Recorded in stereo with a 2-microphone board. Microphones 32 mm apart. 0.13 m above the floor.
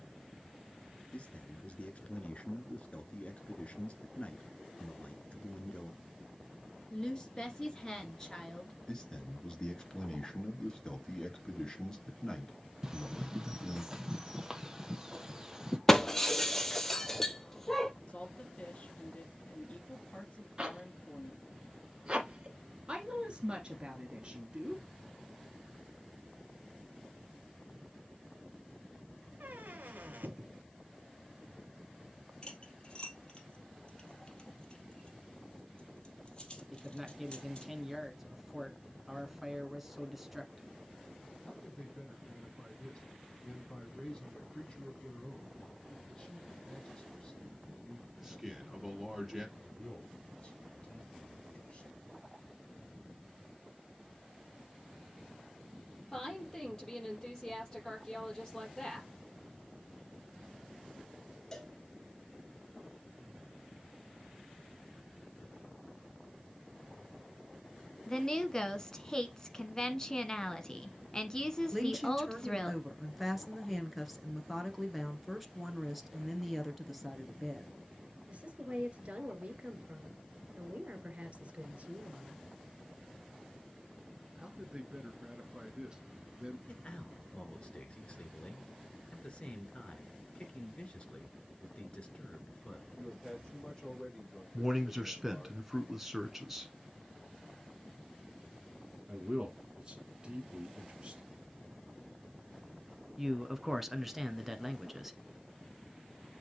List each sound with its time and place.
1.1 s a man speaking: 45° left (ahead or behind), 1.5 m
6.9 s a woman speaking: 25° left (ahead or behind), 2 m
8.8 s a man speaking: 20° left (ahead or behind), 2.5 m
12.8 s a bird: 20° right (ahead or behind), 1.0 m
15.9 s breaking glass: 10° left (ahead or behind), 0.8 m
18.1 s a woman speaking: 35° left (ahead or behind), 1.5 m
20.6 s a zipper: 30° right (ahead or behind), 2 m
22.9 s a woman speaking: 30° right (ahead or behind), 1.6 m
29.4 s a squeak: 80° right, 0.8 m
32.4 s cutlery clinking: 30° left (ahead or behind), 2 m
36.7 s a man speaking: 5° right (ahead or behind), 1.0 m
41.4 s a man speaking: 25° left (ahead or behind), 4.5 m
48.2 s a man speaking: centre (ahead or behind), 3.5 m
49.6 s a man speaking: 35° left (ahead or behind), 2.5 m
56.1 s a woman speaking: 15° left (ahead or behind), 4.5 m
61.5 s a cowbell: 15° left (ahead or behind), 1.4 m
68.1 s a woman speaking: 20° left (ahead or behind), 1.0 m
71.7 s a woman speaking: 5° right (ahead or behind), 1.6 m
78.3 s a woman speaking: 45° right (ahead or behind), 2 m
84.4 s a man speaking: 25° right (ahead or behind), 1.5 m
86.7 s a man speaking: 35° left (ahead or behind), 2.5 m
93.0 s a man speaking: 20° left (ahead or behind), 5 m
94.5 s a man speaking: 10° right (ahead or behind), 1.2 m
99.1 s a man speaking: 25° right (ahead or behind), 1.4 m
103.2 s a man speaking: 10° right (ahead or behind), 1.0 m